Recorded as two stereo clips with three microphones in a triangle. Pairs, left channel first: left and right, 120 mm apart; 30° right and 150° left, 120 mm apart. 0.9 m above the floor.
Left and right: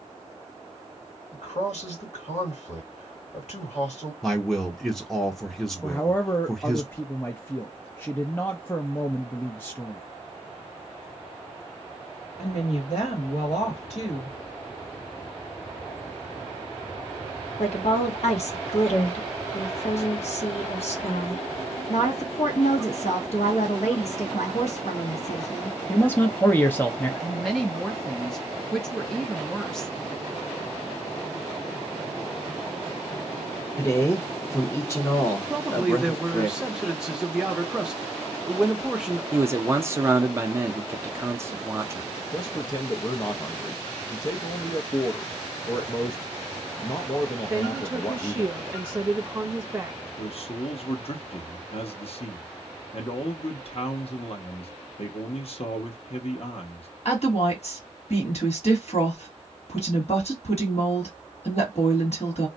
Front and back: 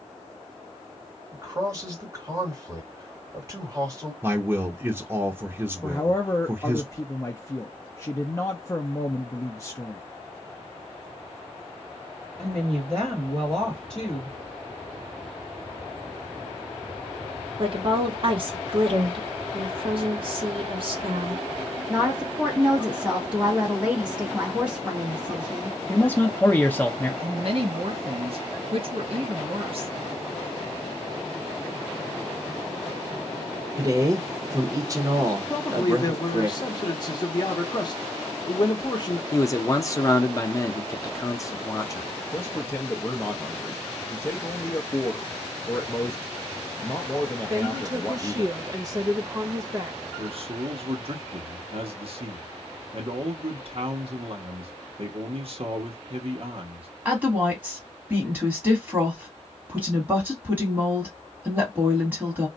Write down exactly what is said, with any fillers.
He crosses the conflict of two hostile. My will is all for his will. For however for his... other people might feel, she did not for a moment believe the story. And many of them well off, too. Like a ball of ice, it glittered in a frozen sea of snow. Not if the court knows itself do I let a lady stick my horse front in this season. You must not hurry yourself, Mary. And many more things, which were even worse. Today, from each and all, probably there were subsidences of the outer crust. When a portion... He was at once surrounded by men who kept a constant watch on him. Just pretend that we're not hungry. We take only a quarter, or at most, not more than a then half of what we... Then he took his shield and set it upon his back. Their souls were drifting as the sea, and all good towns and lands they only saw with heavy eyes. Add the whites, beaten to a stiff froth, put in a buttered pudding mould, and let boil until done.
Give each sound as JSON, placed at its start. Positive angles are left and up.
{"t": 1.3, "sound": "a man speaking", "azimuth_deg": 90, "distance_m": 1.6}
{"t": 4.2, "sound": "a man speaking", "azimuth_deg": 175, "distance_m": 0.6}
{"t": 5.8, "sound": "a man speaking", "azimuth_deg": 25, "distance_m": 0.5}
{"t": 12.4, "sound": "a woman speaking", "azimuth_deg": 55, "distance_m": 1.2}
{"t": 17.6, "sound": "a woman speaking", "azimuth_deg": 110, "distance_m": 1.2}
{"t": 21.9, "sound": "a woman speaking", "azimuth_deg": 70, "distance_m": 1.3}
{"t": 25.9, "sound": "a man speaking", "azimuth_deg": 30, "distance_m": 0.7}
{"t": 27.2, "sound": "a woman speaking", "azimuth_deg": 175, "distance_m": 0.8}
{"t": 33.8, "sound": "a man speaking", "azimuth_deg": 125, "distance_m": 0.9}
{"t": 35.5, "sound": "a man speaking", "azimuth_deg": -10, "distance_m": 0.8}
{"t": 39.3, "sound": "a man speaking", "azimuth_deg": -50, "distance_m": 0.5}
{"t": 42.3, "sound": "a man speaking", "azimuth_deg": 35, "distance_m": 0.5}
{"t": 47.5, "sound": "a woman speaking", "azimuth_deg": -160, "distance_m": 0.5}
{"t": 50.2, "sound": "a man speaking", "azimuth_deg": 120, "distance_m": 0.9}
{"t": 57.0, "sound": "a woman speaking", "azimuth_deg": 80, "distance_m": 1.6}